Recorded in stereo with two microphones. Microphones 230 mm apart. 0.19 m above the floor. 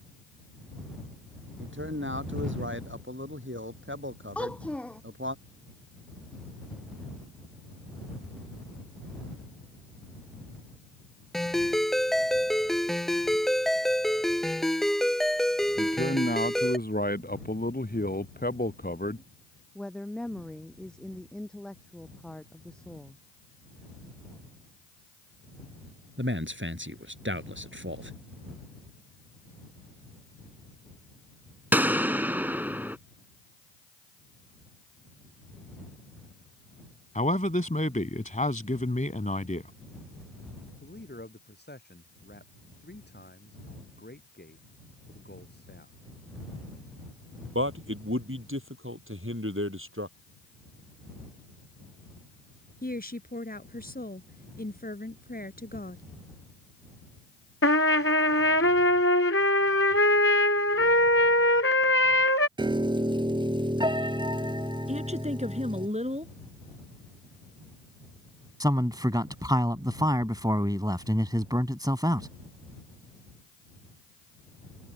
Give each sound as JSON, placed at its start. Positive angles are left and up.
{"t": 1.6, "sound": "a man speaking", "side_deg": -55}
{"t": 4.3, "sound": "a child speaking", "side_deg": 5}
{"t": 11.3, "sound": "a ringtone", "side_deg": 0}
{"t": 15.8, "sound": "a man speaking", "side_deg": 40}
{"t": 19.8, "sound": "a woman speaking", "side_deg": 5}
{"t": 26.2, "sound": "a man speaking", "side_deg": -60}
{"t": 31.7, "sound": "a gunshot", "side_deg": -10}
{"t": 37.1, "sound": "a man speaking", "side_deg": 35}
{"t": 40.8, "sound": "a man speaking", "side_deg": 45}
{"t": 47.5, "sound": "a man speaking", "side_deg": -65}
{"t": 52.8, "sound": "a woman speaking", "side_deg": 40}
{"t": 57.6, "sound": "a trumpet", "side_deg": 70}
{"t": 62.6, "sound": "a piano", "side_deg": -20}
{"t": 64.9, "sound": "a woman speaking", "side_deg": -30}
{"t": 68.6, "sound": "a man speaking", "side_deg": -15}